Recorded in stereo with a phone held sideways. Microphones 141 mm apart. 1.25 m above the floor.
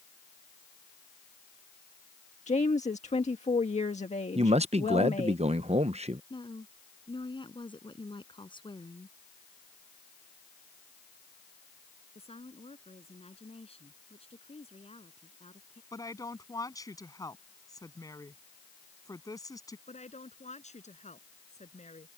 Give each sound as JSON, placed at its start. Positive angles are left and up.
{"t": 2.5, "sound": "a woman speaking", "side_deg": 55}
{"t": 4.3, "sound": "a man speaking", "side_deg": -50}
{"t": 6.3, "sound": "a woman speaking", "side_deg": 35}
{"t": 12.2, "sound": "a woman speaking", "side_deg": 45}
{"t": 15.9, "sound": "a woman speaking", "side_deg": 25}
{"t": 19.9, "sound": "a woman speaking", "side_deg": 55}